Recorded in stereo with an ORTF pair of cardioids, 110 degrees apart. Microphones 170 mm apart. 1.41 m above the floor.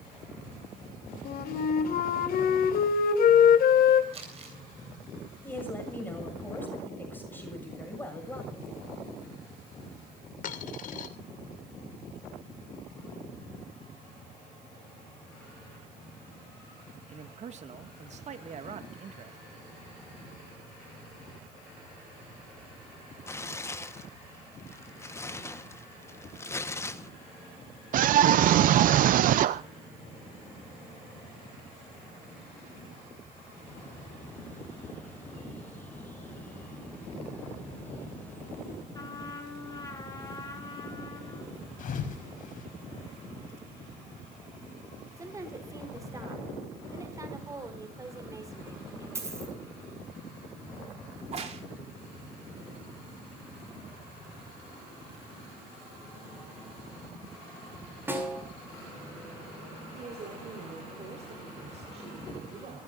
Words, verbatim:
He has let me know, of course, that he thinks she would do very well at Rocky. In a personal and slightly ironic interest. Sometimes it seemed to stop, then it found a hole in the opposing masonry. Here's a few, of course, that she would do well.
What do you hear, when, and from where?
1.2 s a flute: 65° left, 3 m
4.1 s crumpling: 40° right, 8.5 m
5.4 s a woman speaking: 10° left, 7 m
10.4 s a dropped coin: 55° left, 2.5 m
17.1 s a man speaking: 45° right, 2 m
23.3 s tearing paper: 15° left, 1.4 m
27.9 s a scream: 55° right, 0.6 m
33.6 s a bird: 10° left, 8 m
39.0 s a trumpet: 20° left, 5.5 m
41.8 s a thud: 50° left, 5 m
45.2 s a woman speaking: 20° right, 4 m
49.1 s a dropped coin: 15° right, 6 m
51.2 s a crack: 40° right, 3 m
58.1 s a snare drum: 15° right, 6 m
59.9 s a woman speaking: 40° right, 5 m